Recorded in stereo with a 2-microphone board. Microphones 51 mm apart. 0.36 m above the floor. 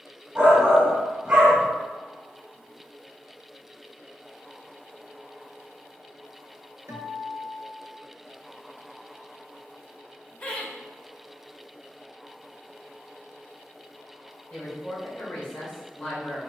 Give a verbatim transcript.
They report at the recess, library.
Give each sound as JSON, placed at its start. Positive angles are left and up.
{"t": 0.3, "sound": "a shout", "side_deg": -25, "distance_m": 0.9}
{"t": 6.9, "sound": "a guitar", "side_deg": -75, "distance_m": 1.1}
{"t": 10.4, "sound": "laughter", "side_deg": 25, "distance_m": 0.9}
{"t": 14.5, "sound": "a woman speaking", "side_deg": 30, "distance_m": 1.4}